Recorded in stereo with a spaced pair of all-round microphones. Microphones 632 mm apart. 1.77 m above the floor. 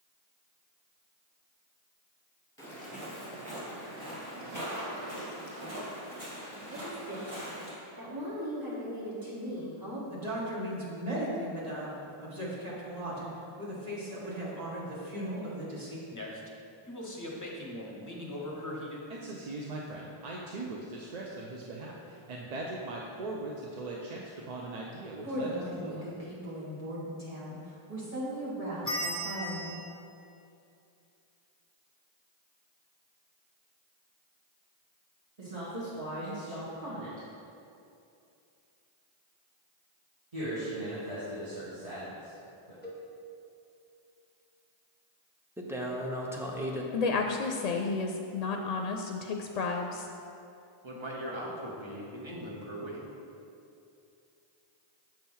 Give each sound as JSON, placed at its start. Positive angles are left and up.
{"t": 2.6, "sound": "footsteps", "side_deg": 5, "distance_m": 1.8}
{"t": 6.7, "sound": "a woman speaking", "side_deg": -35, "distance_m": 1.3}
{"t": 10.1, "sound": "a woman speaking", "side_deg": -85, "distance_m": 1.6}
{"t": 16.1, "sound": "a man speaking", "side_deg": 30, "distance_m": 1.0}
{"t": 19.1, "sound": "a man speaking", "side_deg": -90, "distance_m": 0.7}
{"t": 25.2, "sound": "a woman speaking", "side_deg": -70, "distance_m": 2.0}
{"t": 28.9, "sound": "a bell", "side_deg": 30, "distance_m": 1.0}
{"t": 35.4, "sound": "a woman speaking", "side_deg": -70, "distance_m": 1.7}
{"t": 40.3, "sound": "a man speaking", "side_deg": -70, "distance_m": 2.0}
{"t": 42.8, "sound": "a cowbell", "side_deg": 15, "distance_m": 1.1}
{"t": 45.6, "sound": "a man speaking", "side_deg": -5, "distance_m": 0.7}
{"t": 46.9, "sound": "a woman speaking", "side_deg": 75, "distance_m": 0.5}
{"t": 50.8, "sound": "a man speaking", "side_deg": -45, "distance_m": 1.1}